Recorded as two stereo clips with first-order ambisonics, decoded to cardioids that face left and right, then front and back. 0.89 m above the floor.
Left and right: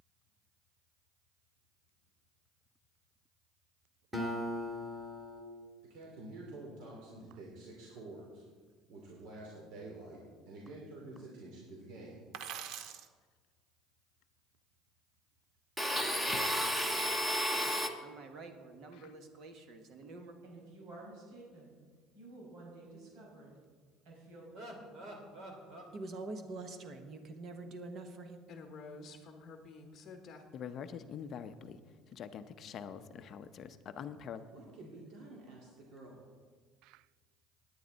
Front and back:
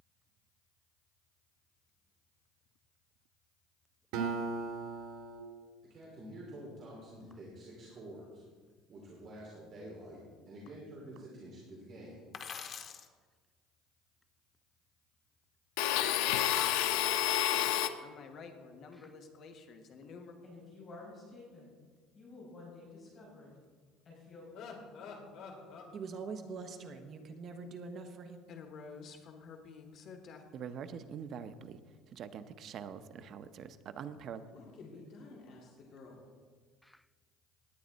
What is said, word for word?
The captain here told Thompson to take six scores, which would last till daylight, and again turned his attention to the game. On my right were numberless glaciers and innumerable... And if you are mistaken, you will one day discover it and feel... He was always blustering. You could never do enough for him. It arose from her being so deaf. They reverted invariably to gigantic shells and howitzers of unparalleled... What can be done? Asked the girl.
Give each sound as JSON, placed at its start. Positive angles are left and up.
{"t": 4.1, "sound": "a guitar", "azimuth_deg": -175, "distance_m": 2.5}
{"t": 5.8, "sound": "a man speaking", "azimuth_deg": -125, "distance_m": 3.0}
{"t": 12.3, "sound": "a dropped coin", "azimuth_deg": -60, "distance_m": 0.8}
{"t": 15.8, "sound": "a blender", "azimuth_deg": -5, "distance_m": 0.8}
{"t": 18.0, "sound": "a man speaking", "azimuth_deg": -45, "distance_m": 1.5}
{"t": 20.4, "sound": "a woman speaking", "azimuth_deg": -65, "distance_m": 5.5}
{"t": 24.5, "sound": "laughter", "azimuth_deg": -40, "distance_m": 3.5}
{"t": 25.9, "sound": "a woman speaking", "azimuth_deg": -135, "distance_m": 1.2}
{"t": 28.5, "sound": "a woman speaking", "azimuth_deg": 35, "distance_m": 1.2}
{"t": 30.5, "sound": "a man speaking", "azimuth_deg": 135, "distance_m": 0.6}
{"t": 34.5, "sound": "a woman speaking", "azimuth_deg": -50, "distance_m": 2.5}